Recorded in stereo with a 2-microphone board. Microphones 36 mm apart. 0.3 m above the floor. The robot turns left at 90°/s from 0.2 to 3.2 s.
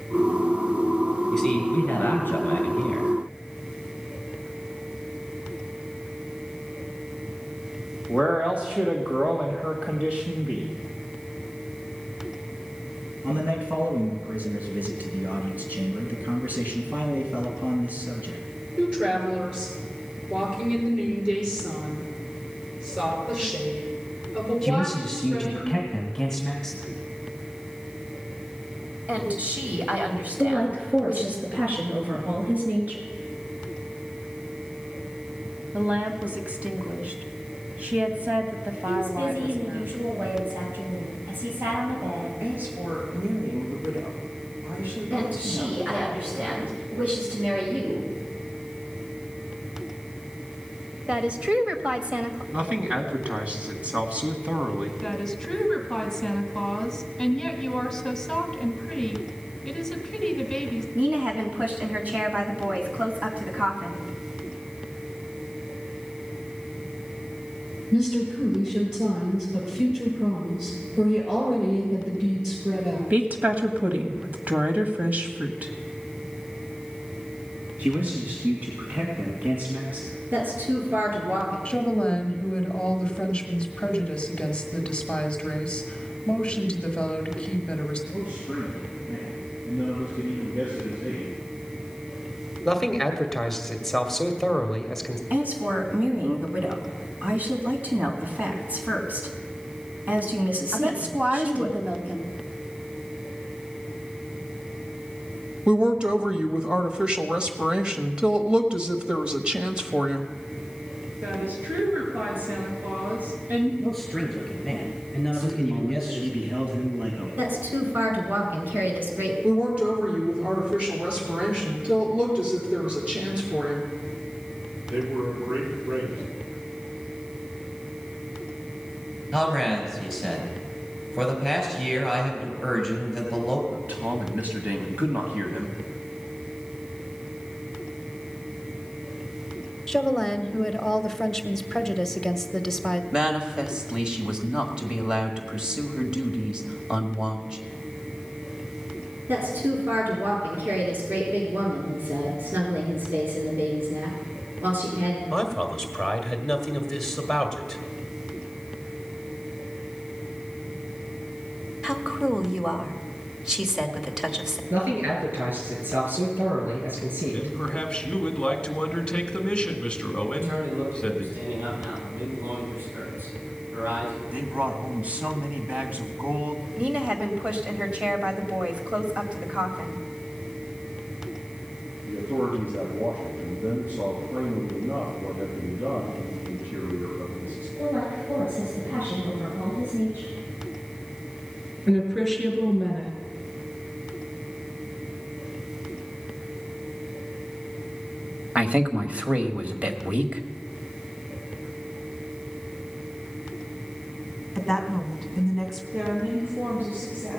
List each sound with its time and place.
1.3 s a man speaking: 165° left, 4 m; by 3.1 s 5° left, 4 m
8.1 s a man speaking: 35° right (ahead or behind), 1.7 m
13.2 s a man speaking: 55° right (ahead or behind), 3 m
18.8 s a woman speaking: 25° right (ahead or behind), 6 m
24.6 s a man speaking: 10° left (ahead or behind), 1.9 m
29.1 s a woman speaking: 45° right (ahead or behind), 2 m
30.4 s a woman speaking: 50° right (ahead or behind), 4 m
35.7 s a woman speaking: 45° right (ahead or behind), 1.8 m
38.9 s a woman speaking: 80° right, 6 m
42.4 s a woman speaking: 65° right (ahead or behind), 5 m
45.1 s a woman speaking: 45° right (ahead or behind), 5 m
51.1 s a woman speaking: 35° right (ahead or behind), 1.1 m
52.5 s a man speaking: 35° right (ahead or behind), 2 m
55.0 s a woman speaking: 5° left (ahead or behind), 2 m
61.0 s a woman speaking: 50° right (ahead or behind), 2.5 m
67.9 s a woman speaking: 20° right (ahead or behind), 6.5 m
73.1 s a woman speaking: 50° right (ahead or behind), 1.6 m
77.8 s a man speaking: 55° right (ahead or behind), 2 m
80.3 s a woman speaking: 70° right (ahead or behind), 5 m
81.7 s a woman speaking: 15° left (ahead or behind), 1.5 m
88.1 s a man speaking: 55° right (ahead or behind), 6 m
92.7 s a man speaking: 5° left (ahead or behind), 1.1 m
95.3 s a woman speaking: 55° right (ahead or behind), 3 m
100.7 s a woman speaking: 45° right (ahead or behind), 2 m
105.7 s a woman speaking: 25° right (ahead or behind), 1.1 m
111.2 s a woman speaking: 65° right (ahead or behind), 5 m
113.8 s a man speaking: centre (ahead or behind), 5 m
115.3 s a man speaking: 50° right (ahead or behind), 2 m
117.4 s a woman speaking: 70° right (ahead or behind), 3 m
119.4 s a woman speaking: 35° right (ahead or behind), 5.5 m
124.9 s a man speaking: 70° right (ahead or behind), 6.5 m
129.3 s a man speaking: 10° right (ahead or behind), 4.5 m
133.7 s a man speaking: 55° right (ahead or behind), 2 m
139.9 s a woman speaking: 10° left (ahead or behind), 1.0 m
143.1 s a woman speaking: 20° right (ahead or behind), 1.4 m
149.3 s a woman speaking: 75° right (ahead or behind), 4 m
155.3 s a man speaking: 5° left (ahead or behind), 1.3 m
161.8 s a woman speaking: 15° right (ahead or behind), 1.0 m
164.7 s a man speaking: 70° right (ahead or behind), 5.5 m
167.3 s a man speaking: 20° left (ahead or behind), 1.4 m
170.3 s a man speaking: 80° right, 7 m
174.3 s a man speaking: 50° right (ahead or behind), 2 m
176.8 s a woman speaking: 35° right (ahead or behind), 1.4 m
182.1 s a man speaking: 60° right (ahead or behind), 5 m
187.8 s a woman speaking: 75° right (ahead or behind), 4 m
191.9 s a woman speaking: 5° right (ahead or behind), 5 m
198.6 s a man speaking: 40° right (ahead or behind), 1.1 m
204.6 s a woman speaking: centre (ahead or behind), 2.5 m
205.9 s a woman speaking: 60° right (ahead or behind), 2.5 m